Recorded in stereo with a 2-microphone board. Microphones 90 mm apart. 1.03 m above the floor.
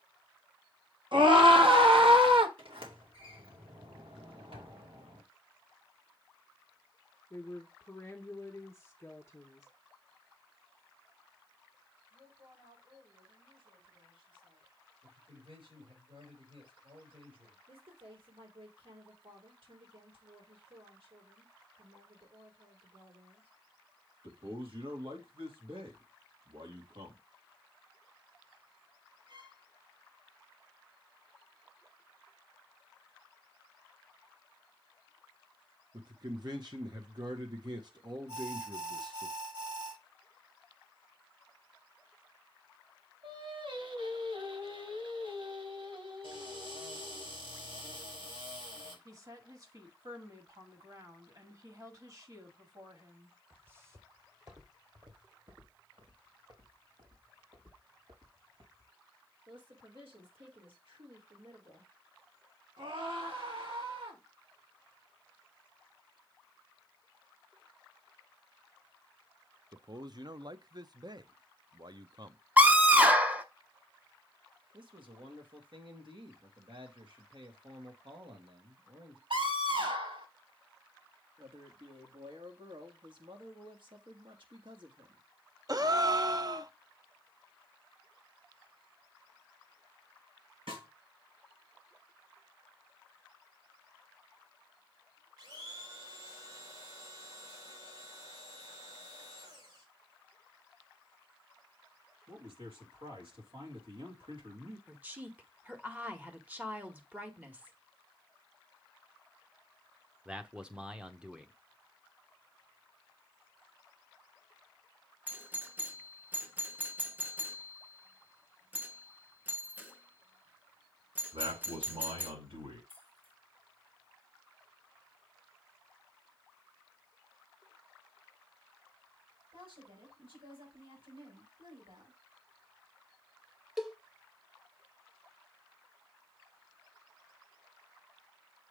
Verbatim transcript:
They were perambulating skeletons. You've gone out earlier than usual today, she said. The convention had guarded against all danger. Is the face of my great Canada father turned again toward his Huron children, demanded the orator of the Delawares? Suppose you don't like this bay. Why you come? But the convention have guarded against all danger of this. He set his feet firmly upon the ground, and he held his shield before him. Those the provisions taken is truly formidable. Ah! Suppose you don't like this bay. Why you come? This was a wonderful thing indeed, that the Badger should pay a formal call on them, or whether it be a boy or a girl, his mother will have suffered much because of him. What was their surprise to find that the young printer knew her cheek, her eye had a child's brightness. That was my undoing. That was my undoing. Belle should get it when she goes up in the afternoon. Will you, Belle?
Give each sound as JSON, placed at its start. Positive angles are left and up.
{"t": 1.1, "sound": "a scream", "side_deg": -65, "distance_m": 1.7}
{"t": 2.6, "sound": "a sliding door", "side_deg": -85, "distance_m": 2.5}
{"t": 7.3, "sound": "a woman speaking", "side_deg": 30, "distance_m": 1.3}
{"t": 12.1, "sound": "a woman speaking", "side_deg": -85, "distance_m": 6.0}
{"t": 15.0, "sound": "a man speaking", "side_deg": -75, "distance_m": 5.0}
{"t": 17.7, "sound": "a woman speaking", "side_deg": -80, "distance_m": 3.5}
{"t": 24.2, "sound": "a man speaking", "side_deg": -70, "distance_m": 2.5}
{"t": 29.3, "sound": "a violin", "side_deg": -60, "distance_m": 4.5}
{"t": 35.9, "sound": "a man speaking", "side_deg": -50, "distance_m": 1.0}
{"t": 38.3, "sound": "an alarm", "side_deg": -65, "distance_m": 3.5}
{"t": 43.2, "sound": "singing", "side_deg": -70, "distance_m": 5.0}
{"t": 46.2, "sound": "a cupboard door", "side_deg": -80, "distance_m": 5.5}
{"t": 49.0, "sound": "a woman speaking", "side_deg": -45, "distance_m": 2.0}
{"t": 53.5, "sound": "footsteps", "side_deg": -20, "distance_m": 1.8}
{"t": 59.5, "sound": "a woman speaking", "side_deg": -80, "distance_m": 3.0}
{"t": 62.8, "sound": "a scream", "side_deg": -75, "distance_m": 4.0}
{"t": 69.7, "sound": "a man speaking", "side_deg": -50, "distance_m": 0.5}
{"t": 72.6, "sound": "a scream", "side_deg": -20, "distance_m": 1.3}
{"t": 74.7, "sound": "a man speaking", "side_deg": -65, "distance_m": 1.7}
{"t": 79.3, "sound": "a scream", "side_deg": -75, "distance_m": 6.5}
{"t": 81.4, "sound": "a man speaking", "side_deg": -65, "distance_m": 1.8}
{"t": 85.7, "sound": "a gasp", "side_deg": -45, "distance_m": 0.5}
{"t": 90.7, "sound": "a snare drum", "side_deg": -80, "distance_m": 4.0}
{"t": 95.4, "sound": "a blender", "side_deg": -65, "distance_m": 3.0}
{"t": 102.3, "sound": "a man speaking", "side_deg": -75, "distance_m": 3.0}
{"t": 104.9, "sound": "a woman speaking", "side_deg": -15, "distance_m": 1.3}
{"t": 110.2, "sound": "a man speaking", "side_deg": -10, "distance_m": 0.8}
{"t": 115.3, "sound": "a doorbell", "side_deg": -20, "distance_m": 0.7}
{"t": 121.3, "sound": "a man speaking", "side_deg": -80, "distance_m": 5.5}
{"t": 122.9, "sound": "keys jangling", "side_deg": -80, "distance_m": 2.5}
{"t": 129.5, "sound": "a woman speaking", "side_deg": -80, "distance_m": 6.0}
{"t": 133.8, "sound": "a cowbell", "side_deg": 0, "distance_m": 0.8}